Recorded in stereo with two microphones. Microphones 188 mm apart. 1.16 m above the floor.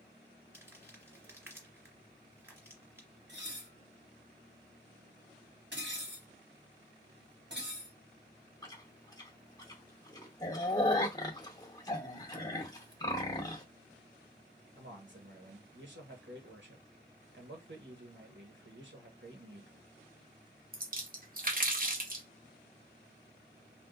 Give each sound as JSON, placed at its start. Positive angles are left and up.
{"t": 0.5, "sound": "crumpling", "side_deg": -10, "distance_m": 1.9}
{"t": 3.3, "sound": "dishes clattering", "side_deg": -70, "distance_m": 1.4}
{"t": 8.6, "sound": "chewing", "side_deg": 20, "distance_m": 0.8}
{"t": 14.8, "sound": "a man speaking", "side_deg": -80, "distance_m": 1.1}
{"t": 20.7, "sound": "a splash", "side_deg": -50, "distance_m": 0.7}